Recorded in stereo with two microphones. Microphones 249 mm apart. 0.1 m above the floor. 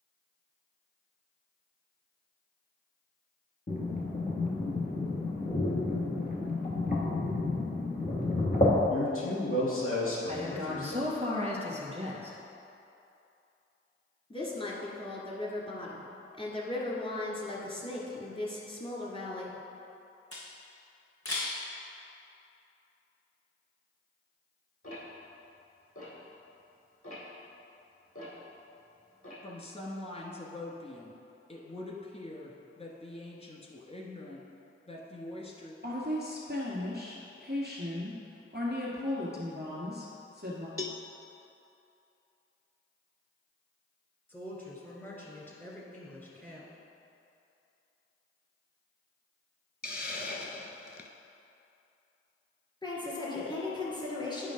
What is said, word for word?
You're too well I satisfied have with gone so yourself. far as to suggest. This might be called the river bottom, and the river winds like a snake in this smaller valley. From some lines of opium, it would appear that the ancients were ignorant that the oyster. Are they Spanish, Haitian, or Neapolitan bombs? Said one. Soldiers were marching into every English camp. Francis, have you any consideration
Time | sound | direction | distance
3.7 | breathing | 40° left (ahead or behind) | 1.5 m
8.9 | a man speaking | 65° left (ahead or behind) | 2.5 m
10.3 | a man speaking | 25° right (ahead or behind) | 1.7 m
14.3 | a woman speaking | 20° left (ahead or behind) | 1.4 m
20.3 | a camera shutter | 70° left (ahead or behind) | 2.5 m
24.8 | ticking | 65° left (ahead or behind) | 2.5 m
29.4 | a woman speaking | 25° left (ahead or behind) | 1.2 m
35.8 | a woman speaking | 45° right (ahead or behind) | 1.6 m
40.8 | a cowbell | 60° left (ahead or behind) | 0.6 m
44.3 | a woman speaking | 10° left (ahead or behind) | 1.6 m
49.8 | a hiss | 40° left (ahead or behind) | 0.6 m
52.8 | a woman speaking | 20° left (ahead or behind) | 2 m